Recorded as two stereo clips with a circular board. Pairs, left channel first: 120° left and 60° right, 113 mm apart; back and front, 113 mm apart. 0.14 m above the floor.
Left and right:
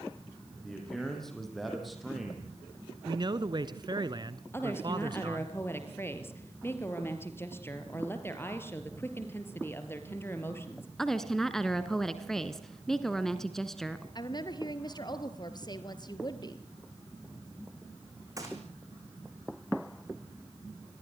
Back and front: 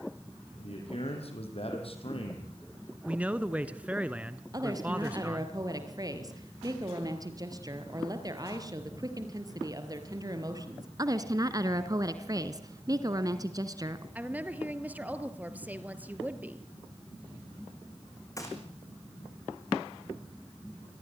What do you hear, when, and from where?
0.6 s a man speaking: 155° right, 7 m; by 2.6 s 145° right, 6 m
3.0 s a man speaking: 70° right, 1.4 m
4.5 s a woman speaking: 50° left, 3.5 m
11.0 s a woman speaking: 35° left, 1.3 m
14.2 s a woman speaking: 75° left, 2.5 m
18.4 s a gunshot: 120° right, 5.5 m